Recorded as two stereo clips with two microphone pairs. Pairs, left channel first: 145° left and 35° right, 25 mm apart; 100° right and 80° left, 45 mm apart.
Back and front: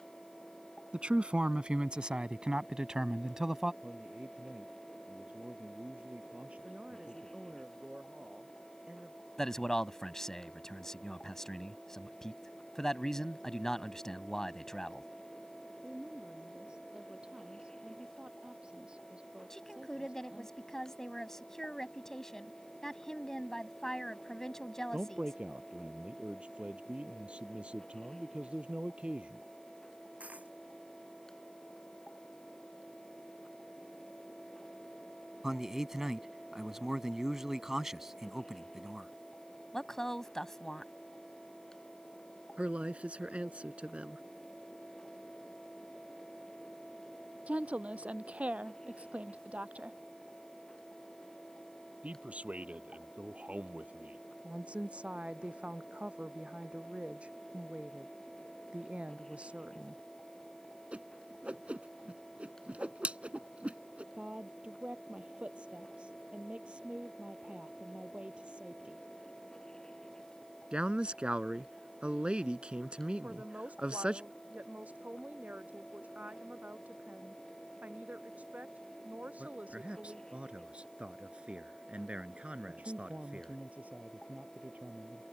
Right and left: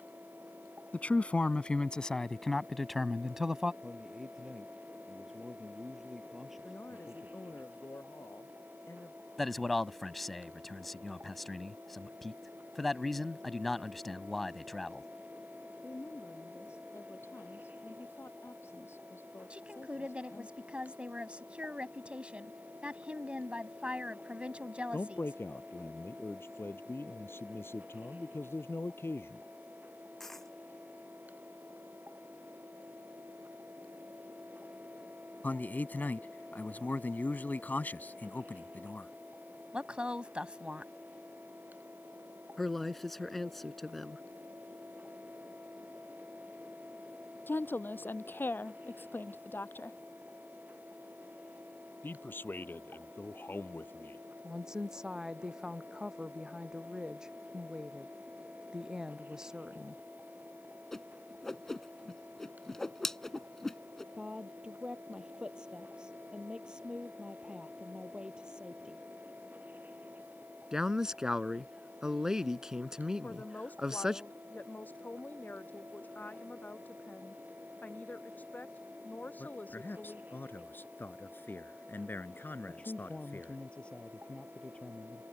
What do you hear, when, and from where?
0.9 s a man speaking: 55° right; by 3.7 s 25° left
3.8 s a man speaking: 5° right
6.6 s a man speaking: 85° right
9.4 s a man speaking: 175° left
15.8 s a woman speaking: 85° right
19.5 s a woman speaking: 100° left
24.9 s a man speaking: 75° right
30.2 s a dropped coin: 15° right
35.4 s a man speaking: 100° right
39.7 s a woman speaking: 105° left
42.6 s a woman speaking: 15° right
47.5 s a woman speaking: 60° right
52.0 s a man speaking: 60° right
54.4 s a woman speaking: 5° left
60.9 s a whoosh: 20° right
64.1 s a woman speaking: 10° left
70.7 s a man speaking: 5° left
73.2 s a woman speaking: 50° right
79.4 s a man speaking: 65° right
82.7 s a man speaking: 35° right